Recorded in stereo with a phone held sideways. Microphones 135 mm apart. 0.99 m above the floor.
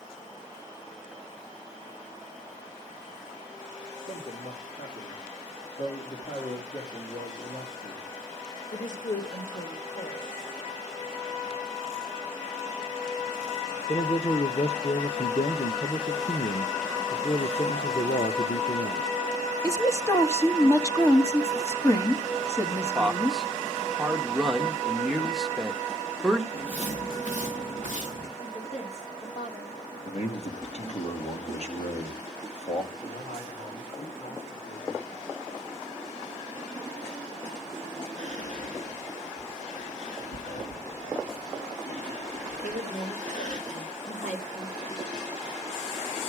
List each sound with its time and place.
4.0 s a man speaking: 65° left (ahead or behind), 2.5 m
8.7 s a woman speaking: 65° left (ahead or behind), 1.6 m
13.9 s a man speaking: 50° left (ahead or behind), 0.6 m
19.6 s a woman speaking: 20° left (ahead or behind), 1.6 m
22.7 s a man speaking: centre (ahead or behind), 1.1 m
26.5 s footsteps: 60° left (ahead or behind), 4.5 m; by 28.3 s 70° left (ahead or behind), 7 m
28.4 s a woman speaking: 50° left (ahead or behind), 3 m
30.1 s a man speaking: 55° left (ahead or behind), 1.9 m
33.0 s a man speaking: 80° left, 7.5 m
38.2 s whispering: 70° left (ahead or behind), 1.4 m
42.6 s a woman speaking: 70° left (ahead or behind), 1.9 m